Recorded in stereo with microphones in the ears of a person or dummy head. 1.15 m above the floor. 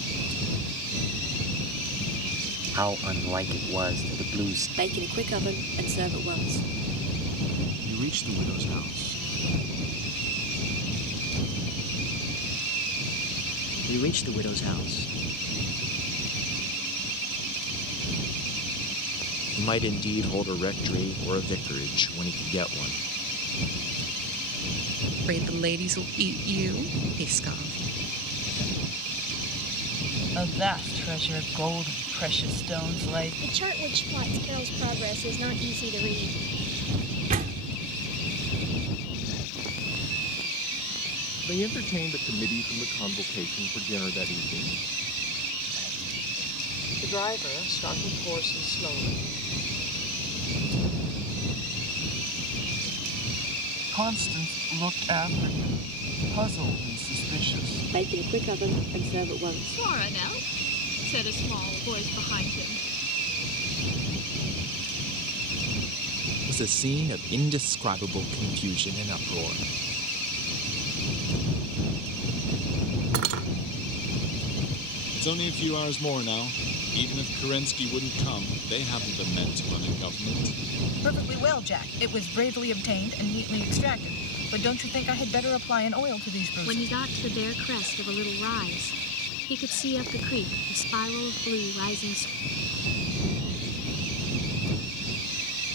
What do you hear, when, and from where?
2.7 s a man speaking: 15° right (ahead or behind)
4.8 s a woman speaking: 45° right (ahead or behind)
7.8 s a man speaking: 85° right
13.9 s a man speaking: 75° left (ahead or behind)
19.6 s a man speaking: 25° left (ahead or behind)
25.3 s a woman speaking: 45° right (ahead or behind)
30.4 s a woman speaking: centre (ahead or behind)
33.4 s a woman speaking: 30° right (ahead or behind)
37.3 s a door slam: 45° right (ahead or behind)
41.4 s a man speaking: 15° left (ahead or behind)
47.0 s a woman speaking: 25° left (ahead or behind)
53.9 s a woman speaking: 25° right (ahead or behind)
57.9 s a woman speaking: 40° right (ahead or behind)
59.8 s a woman speaking: 40° left (ahead or behind)
66.5 s a man speaking: 25° right (ahead or behind)
73.1 s cutlery clinking: 75° right (ahead or behind)
75.2 s a man speaking: 30° left (ahead or behind)
81.0 s a woman speaking: 65° left (ahead or behind)
86.7 s a woman speaking: 65° left (ahead or behind)